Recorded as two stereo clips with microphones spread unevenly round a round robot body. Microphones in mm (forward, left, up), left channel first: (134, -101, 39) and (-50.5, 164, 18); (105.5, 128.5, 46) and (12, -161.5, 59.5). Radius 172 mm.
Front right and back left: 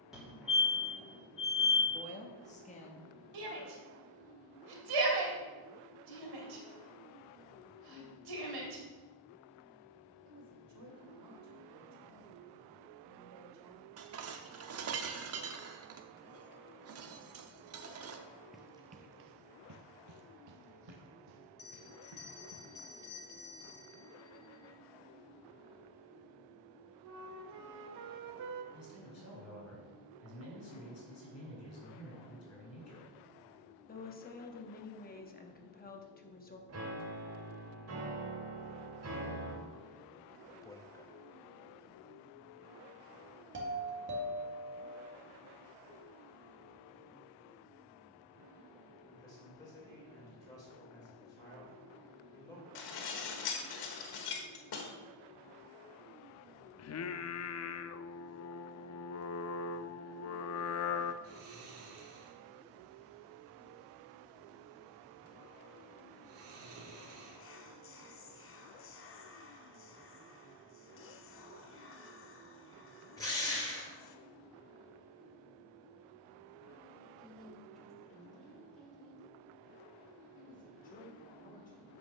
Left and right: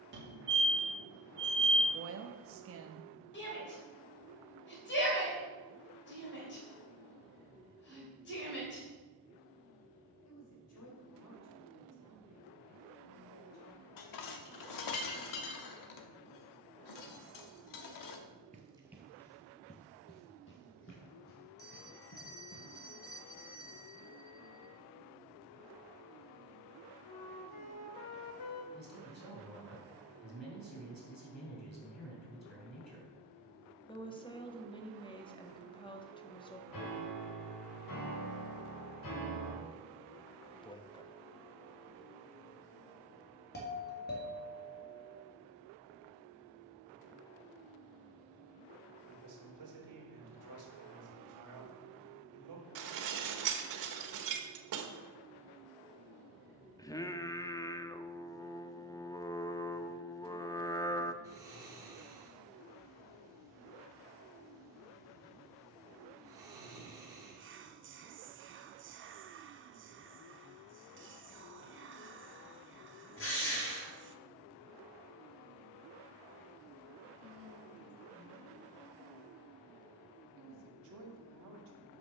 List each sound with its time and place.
0.1 s a fire alarm: 150° right, 3 m
1.9 s a woman speaking: 120° right, 0.8 m
3.3 s a shout: 130° left, 3 m
10.2 s a woman speaking: 110° left, 3 m
14.0 s dishes clattering: 80° left, 0.9 m
18.5 s running footsteps: 135° right, 0.7 m; by 22.6 s 120° left, 2.5 m
21.6 s a bell: 5° right, 2.0 m
27.1 s a flute: 90° left, 1.1 m
28.7 s a man speaking: 15° right, 4.5 m
33.9 s a woman speaking: 5° left, 1.4 m
36.7 s a piano: 85° left, 3 m
40.6 s a man speaking: 20° left, 0.6 m
43.5 s a doorbell: 105° left, 2.0 m
49.0 s a man speaking: 135° right, 2.5 m
52.8 s dishes clattering: 85° right, 1.4 m
56.8 s singing: 5° right, 0.5 m
61.2 s snoring: 170° left, 1.2 m
67.4 s whispering: 85° right, 1.0 m
73.2 s a drill: 25° left, 5 m
77.2 s a woman speaking: 35° left, 2.5 m
80.4 s a woman speaking: 120° right, 2 m